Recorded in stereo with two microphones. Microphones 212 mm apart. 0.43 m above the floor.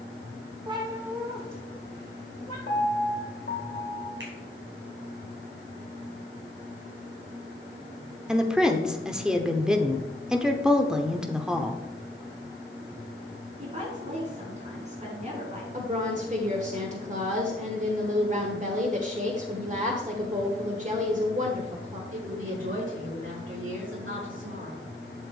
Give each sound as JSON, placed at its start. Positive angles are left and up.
{"t": 0.7, "sound": "a cat meowing", "side_deg": -25, "distance_m": 2.5}
{"t": 2.7, "sound": "a piano", "side_deg": 50, "distance_m": 1.6}
{"t": 4.2, "sound": "a finger snap", "side_deg": -65, "distance_m": 3.5}
{"t": 8.3, "sound": "a woman speaking", "side_deg": -5, "distance_m": 1.0}
{"t": 13.6, "sound": "a woman speaking", "side_deg": -35, "distance_m": 4.5}
{"t": 15.7, "sound": "a woman speaking", "side_deg": -35, "distance_m": 1.2}
{"t": 22.1, "sound": "a woman speaking", "side_deg": -70, "distance_m": 5.5}